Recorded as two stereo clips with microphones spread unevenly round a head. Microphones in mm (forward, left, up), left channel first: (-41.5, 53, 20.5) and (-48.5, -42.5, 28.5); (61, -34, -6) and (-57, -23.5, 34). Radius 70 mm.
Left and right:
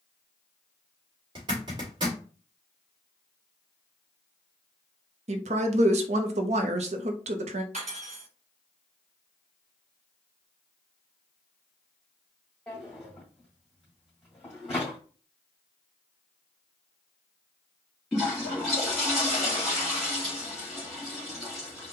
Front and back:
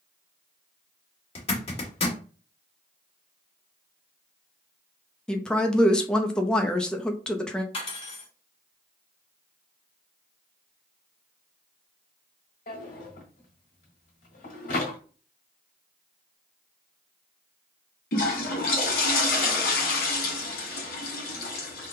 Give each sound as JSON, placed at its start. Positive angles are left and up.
{"t": 1.4, "sound": "a zipper", "azimuth_deg": -50, "distance_m": 1.8}
{"t": 5.3, "sound": "a woman speaking", "azimuth_deg": -90, "distance_m": 0.6}
{"t": 7.7, "sound": "cutlery clinking", "azimuth_deg": -55, "distance_m": 2.0}
{"t": 12.7, "sound": "a drawer", "azimuth_deg": -15, "distance_m": 1.9}
{"t": 18.1, "sound": "a toilet flushing", "azimuth_deg": -5, "distance_m": 1.7}